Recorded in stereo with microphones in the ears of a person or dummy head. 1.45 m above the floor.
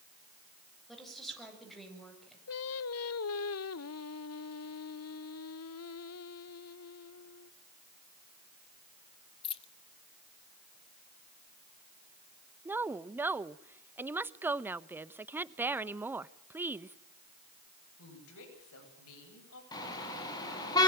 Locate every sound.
0.9 s a woman speaking: 5° right (ahead or behind), 9 m
2.5 s singing: 70° left (ahead or behind), 1.0 m
9.4 s a dropped coin: 25° left (ahead or behind), 1.7 m
12.7 s a woman speaking: 5° right (ahead or behind), 1.0 m
18.0 s a woman speaking: 70° left (ahead or behind), 9.5 m
19.7 s a car horn: 15° left (ahead or behind), 6.5 m